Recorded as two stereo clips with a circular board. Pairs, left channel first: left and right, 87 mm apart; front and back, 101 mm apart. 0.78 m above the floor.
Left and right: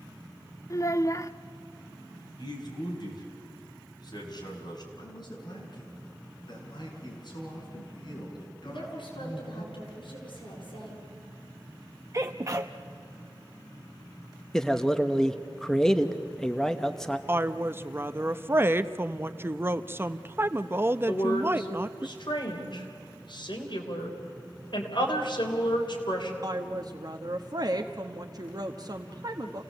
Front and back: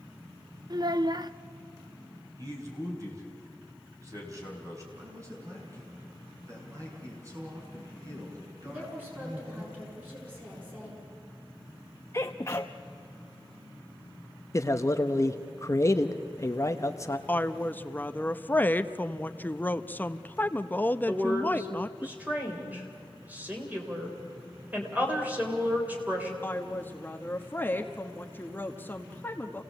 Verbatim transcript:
Mama. He is wounded, said Shangash. I was it left to him that might be so often healed in darkness. It has literally created a right outside. I was rather afraid from what you wrote some time ago that you might not be strange, singular, and other similar expressions. I was rather afraid from what you wrote some time ago.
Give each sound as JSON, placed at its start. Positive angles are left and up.
{"t": 0.7, "sound": "a child speaking", "azimuth_deg": 140, "distance_m": 0.6}
{"t": 2.4, "sound": "a man speaking", "azimuth_deg": 125, "distance_m": 5.0}
{"t": 5.0, "sound": "a man speaking", "azimuth_deg": 125, "distance_m": 7.0}
{"t": 8.7, "sound": "a woman speaking", "azimuth_deg": 110, "distance_m": 7.5}
{"t": 12.1, "sound": "a sneeze", "azimuth_deg": -50, "distance_m": 0.6}
{"t": 14.5, "sound": "a man speaking", "azimuth_deg": 10, "distance_m": 0.8}
{"t": 17.3, "sound": "a woman speaking", "azimuth_deg": -55, "distance_m": 0.7}
{"t": 21.1, "sound": "a woman speaking", "azimuth_deg": 105, "distance_m": 3.5}
{"t": 26.4, "sound": "a woman speaking", "azimuth_deg": -65, "distance_m": 1.0}